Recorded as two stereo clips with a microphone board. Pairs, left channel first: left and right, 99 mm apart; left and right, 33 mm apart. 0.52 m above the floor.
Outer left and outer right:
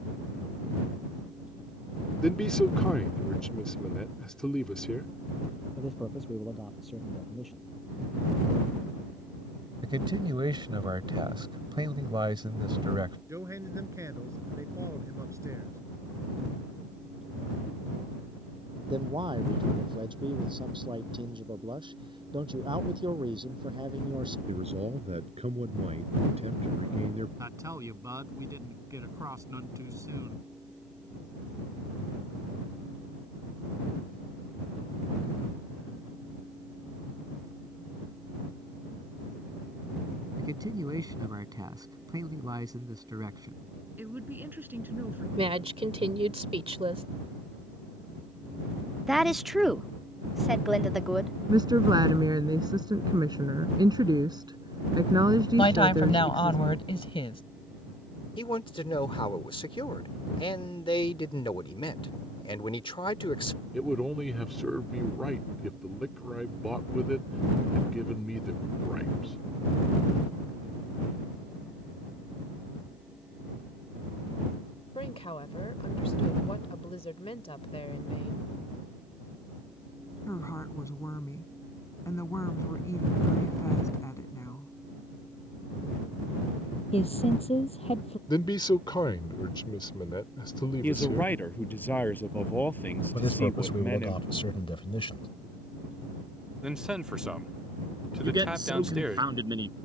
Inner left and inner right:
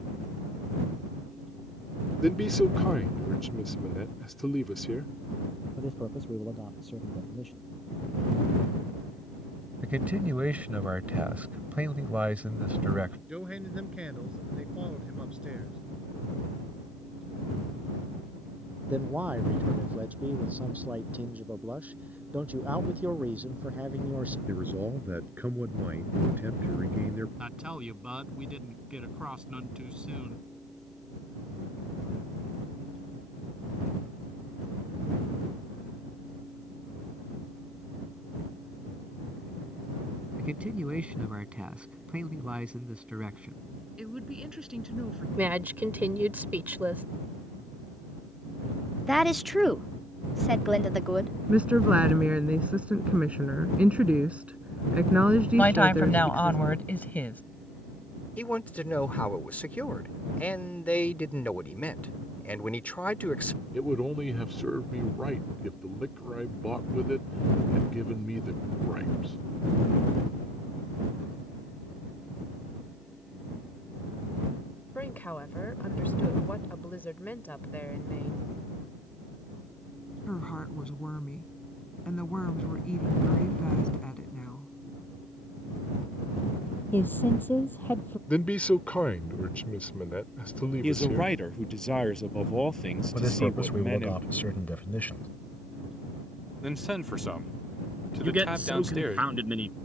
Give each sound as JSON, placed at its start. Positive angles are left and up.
{"t": 2.2, "sound": "a man speaking", "side_deg": 5}
{"t": 5.8, "sound": "a man speaking", "side_deg": 0}
{"t": 9.8, "sound": "a man speaking", "side_deg": -45}
{"t": 13.3, "sound": "a man speaking", "side_deg": -30}
{"t": 18.9, "sound": "a man speaking", "side_deg": -45}
{"t": 24.5, "sound": "a man speaking", "side_deg": -70}
{"t": 27.4, "sound": "a man speaking", "side_deg": -30}
{"t": 40.4, "sound": "a man speaking", "side_deg": -35}
{"t": 44.0, "sound": "a woman speaking", "side_deg": -20}
{"t": 45.4, "sound": "a woman speaking", "side_deg": -60}
{"t": 49.1, "sound": "a woman speaking", "side_deg": 0}
{"t": 51.5, "sound": "a woman speaking", "side_deg": -40}
{"t": 55.6, "sound": "a woman speaking", "side_deg": 55}
{"t": 58.4, "sound": "a man speaking", "side_deg": 50}
{"t": 63.7, "sound": "a man speaking", "side_deg": 0}
{"t": 75.0, "sound": "a woman speaking", "side_deg": 60}
{"t": 80.3, "sound": "a woman speaking", "side_deg": 30}
{"t": 86.9, "sound": "a woman speaking", "side_deg": 65}
{"t": 88.3, "sound": "a man speaking", "side_deg": 45}
{"t": 90.8, "sound": "a man speaking", "side_deg": 15}
{"t": 93.1, "sound": "a man speaking", "side_deg": 55}
{"t": 96.6, "sound": "a man speaking", "side_deg": -5}
{"t": 98.2, "sound": "a man speaking", "side_deg": -40}